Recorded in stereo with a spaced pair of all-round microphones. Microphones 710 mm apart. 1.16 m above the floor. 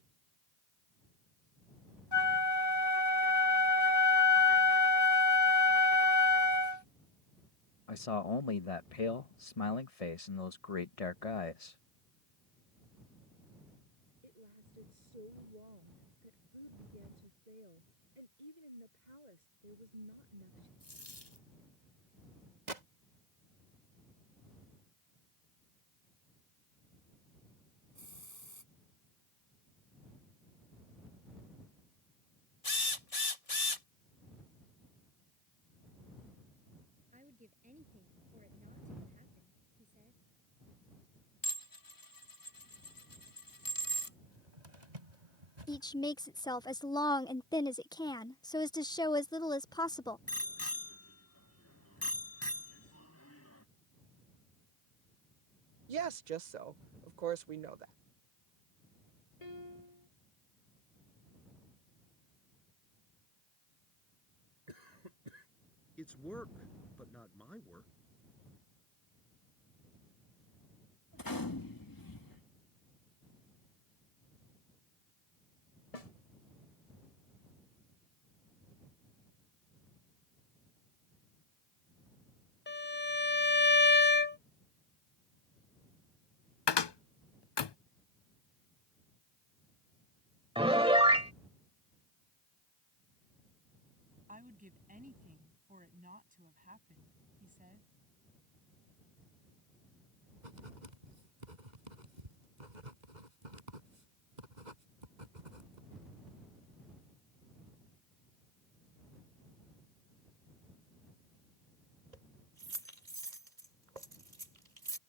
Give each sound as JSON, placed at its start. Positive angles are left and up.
{"t": 2.1, "sound": "a flute", "side_deg": 25}
{"t": 7.9, "sound": "a man speaking", "side_deg": 55}
{"t": 14.2, "sound": "a woman speaking", "side_deg": -75}
{"t": 20.8, "sound": "a dropped coin", "side_deg": 35}
{"t": 22.7, "sound": "a gunshot", "side_deg": -75}
{"t": 27.9, "sound": "a hiss", "side_deg": -55}
{"t": 32.6, "sound": "a drill", "side_deg": 55}
{"t": 37.1, "sound": "a woman speaking", "side_deg": -10}
{"t": 41.4, "sound": "dishes clattering", "side_deg": 30}
{"t": 44.2, "sound": "a cupboard door", "side_deg": -75}
{"t": 45.7, "sound": "a woman speaking", "side_deg": 5}
{"t": 50.3, "sound": "a bicycle bell", "side_deg": 20}
{"t": 55.9, "sound": "a woman speaking", "side_deg": -75}
{"t": 59.4, "sound": "a piano", "side_deg": 60}
{"t": 64.7, "sound": "a cough", "side_deg": -65}
{"t": 66.0, "sound": "a man speaking", "side_deg": 0}
{"t": 71.1, "sound": "a gunshot", "side_deg": 30}
{"t": 75.9, "sound": "a snare drum", "side_deg": 55}
{"t": 82.7, "sound": "a violin", "side_deg": 15}
{"t": 86.7, "sound": "a cupboard door", "side_deg": 40}
{"t": 90.5, "sound": "a piano", "side_deg": -10}
{"t": 94.3, "sound": "a woman speaking", "side_deg": -10}
{"t": 100.4, "sound": "writing", "side_deg": -85}
{"t": 112.1, "sound": "keys jangling", "side_deg": -70}